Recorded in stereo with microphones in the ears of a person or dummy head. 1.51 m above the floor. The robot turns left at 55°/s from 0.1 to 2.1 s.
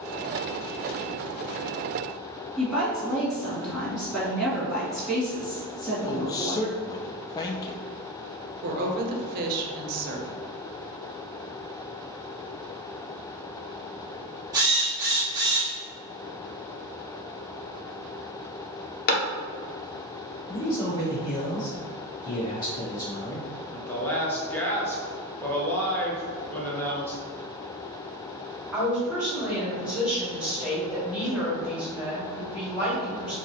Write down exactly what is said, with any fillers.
He bites legs sometimes, but never bites faces, said the Oh, little boy. certainly. Thank you. Pour over the fish and serve. Who's over the hills? he had asked of his mother. At the last gasp, but alive, Quinn announced. I was personally in a position to state that neither of these men could be lightning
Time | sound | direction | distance
2.6 | a woman speaking | 5° right (ahead or behind) | 1.7 m
6.1 | a woman speaking | 20° left (ahead or behind) | 0.5 m
8.6 | a woman speaking | 50° right (ahead or behind) | 0.6 m
14.5 | a drill | 10° right (ahead or behind) | 1.1 m
19.1 | a clap | 45° left (ahead or behind) | 1.0 m
20.5 | a man speaking | 15° left (ahead or behind) | 1.7 m
23.7 | a woman speaking | 5° left (ahead or behind) | 1.1 m
28.7 | a woman speaking | centre (ahead or behind) | 1.9 m